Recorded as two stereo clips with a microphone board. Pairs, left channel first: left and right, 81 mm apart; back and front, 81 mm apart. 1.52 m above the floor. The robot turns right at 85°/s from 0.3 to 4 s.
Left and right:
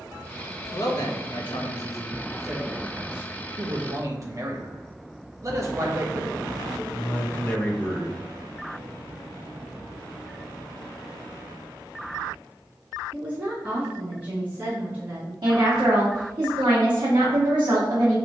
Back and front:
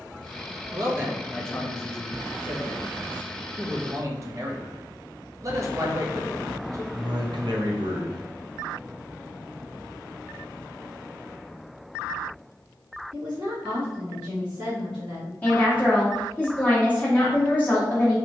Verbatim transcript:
Well then, my charming Zizi, said the young prince, who was longing to marry her, let us lie wait for them until the My canary bird. It was not often that Jimmy said much of that, and after all, his blindness had not been the result of any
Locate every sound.
0.7 s a man speaking: 35° left, 0.7 m; by 6.8 s 45° right, 0.7 m
6.9 s a man speaking: 20° left, 0.7 m
13.1 s a woman speaking: 25° right, 1.7 m
15.4 s a woman speaking: 110° right, 0.9 m